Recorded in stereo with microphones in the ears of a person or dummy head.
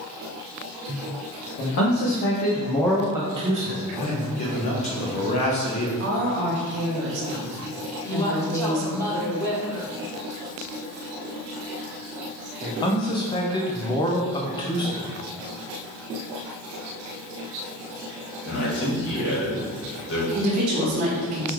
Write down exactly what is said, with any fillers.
An unsuspected moral obtuseness. I am giving up to the veracity of our art heroes. You want to tell some mother with her. An unsuspected moral obtuseness. And I think he had the individuals might be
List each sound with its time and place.
1.6 s a man speaking: 60° left (ahead or behind), 1.2 m; by 3.9 s 50° right (ahead or behind), 0.9 m
3.9 s a man speaking: 35° left (ahead or behind), 1.1 m
6.0 s a woman speaking: 60° right (ahead or behind), 1.2 m
8.0 s a woman speaking: 20° left (ahead or behind), 1.2 m
12.6 s a man speaking: 20° left (ahead or behind), 0.7 m
18.4 s a man speaking: 65° left (ahead or behind), 1.9 m
20.3 s a woman speaking: 35° right (ahead or behind), 1.0 m